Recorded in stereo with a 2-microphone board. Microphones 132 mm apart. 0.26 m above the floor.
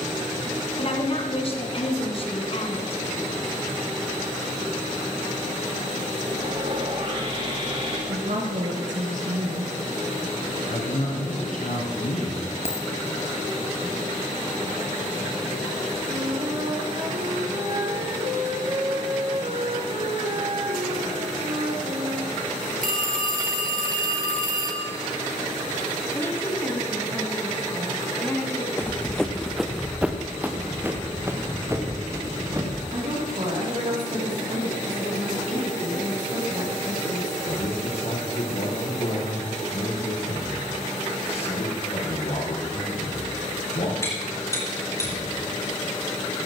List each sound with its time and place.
0.8 s a woman speaking: 45° left (ahead or behind), 3 m
6.3 s sawing: 45° right (ahead or behind), 7 m
8.1 s a woman speaking: 65° right (ahead or behind), 3 m
10.7 s a man speaking: 70° left (ahead or behind), 3.5 m
12.7 s a dropped coin: 55° left (ahead or behind), 1.3 m
16.1 s a flute: 35° right (ahead or behind), 2.5 m
22.8 s a phone ringing: 75° right (ahead or behind), 4 m
26.1 s a woman speaking: 15° left (ahead or behind), 2 m
28.8 s running footsteps: 15° left (ahead or behind), 0.9 m; by 32.8 s 25° right (ahead or behind), 3.5 m
32.9 s a woman speaking: 50° right (ahead or behind), 8.5 m
37.5 s a man speaking: 45° left (ahead or behind), 5.5 m
44.0 s chewing: 20° left (ahead or behind), 8.5 m